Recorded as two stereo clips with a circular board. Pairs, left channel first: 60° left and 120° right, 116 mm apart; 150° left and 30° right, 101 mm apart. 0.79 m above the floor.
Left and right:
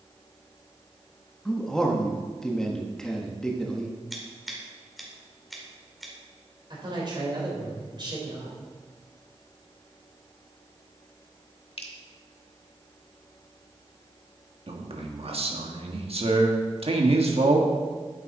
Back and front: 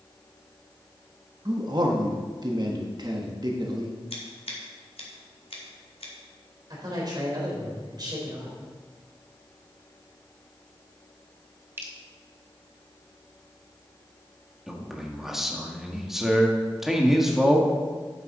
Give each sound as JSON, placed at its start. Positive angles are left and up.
{"t": 1.4, "sound": "a man speaking", "azimuth_deg": -25, "distance_m": 1.3}
{"t": 4.1, "sound": "scissors", "azimuth_deg": 150, "distance_m": 2.0}
{"t": 6.7, "sound": "a man speaking", "azimuth_deg": -75, "distance_m": 3.5}
{"t": 11.8, "sound": "dripping", "azimuth_deg": 35, "distance_m": 1.2}
{"t": 14.7, "sound": "a man speaking", "azimuth_deg": -115, "distance_m": 1.5}